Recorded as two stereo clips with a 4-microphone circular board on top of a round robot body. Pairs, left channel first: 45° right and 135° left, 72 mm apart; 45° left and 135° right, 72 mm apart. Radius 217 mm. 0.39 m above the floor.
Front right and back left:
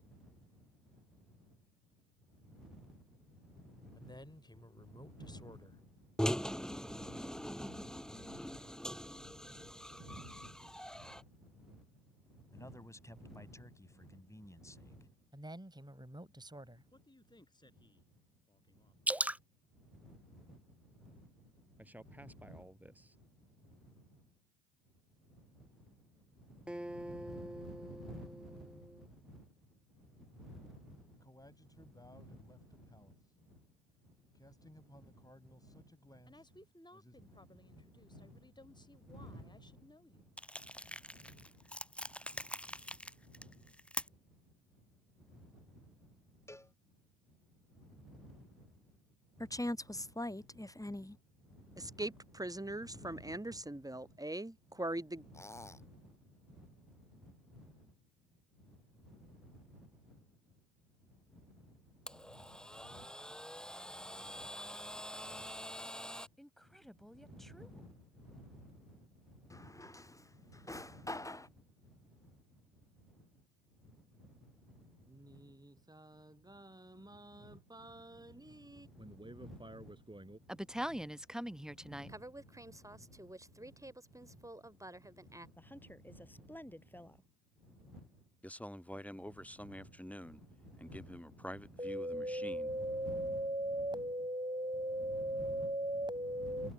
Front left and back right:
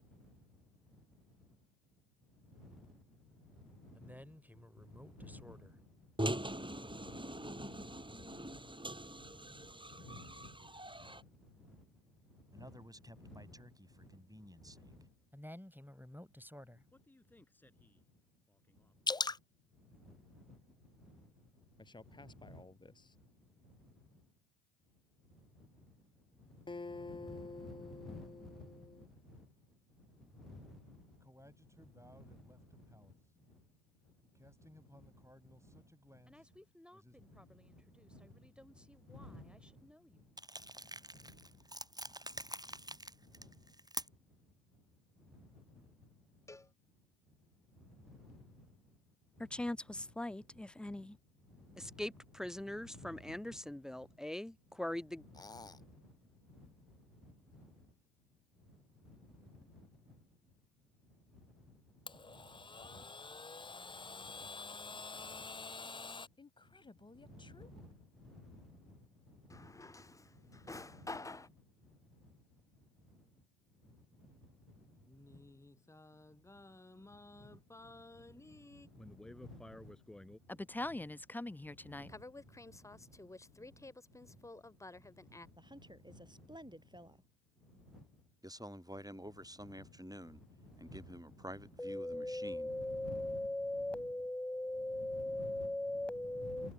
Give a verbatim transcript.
And then came a remote disorder. Another was kept by Turkey for convenience sake. And then came a remote disorder. What do you think, said he, walking off. I shall pass by all this. Coadjutor bowed and left the palace, casting upon the cardinal such a glance. And as we've not been properly introduced, I really don't see why I should know you. Her chance was slight, if any. Escaped prisoners from Andersonville, eh? Queried the... Incredible, yet true. When the wave of fire was going over. A battalion is coming here tonight. Covered with cream sauce, to which three tablespoons full of butter have been added. The hunter is a splendid fellow. Guess I'll invite him over some afternoon and give him a private view of the machine.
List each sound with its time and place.
4.0 s a man speaking: 65° right
6.2 s a drill: 125° right
12.5 s a man speaking: 95° right
15.3 s a man speaking: 160° left
16.9 s a man speaking: 25° right
19.1 s dripping: 65° left
21.8 s a man speaking: 65° left
26.7 s a guitar: 55° left
31.1 s a man speaking: 85° right
36.3 s a woman speaking: 60° right
40.4 s crushing: 120° right
46.5 s a cowbell: straight ahead
49.4 s a woman speaking: 30° right
51.8 s a woman speaking: 145° left
55.3 s a squeak: 10° left
62.1 s a blender: 35° left
66.4 s a woman speaking: 40° left
69.5 s a drawer: straight ahead
75.1 s singing: 100° left
79.0 s a man speaking: 125° left
80.5 s a woman speaking: 65° left
82.1 s a woman speaking: 90° left
85.6 s a woman speaking: 110° right
88.4 s a man speaking: 115° right
91.8 s an alarm: 120° left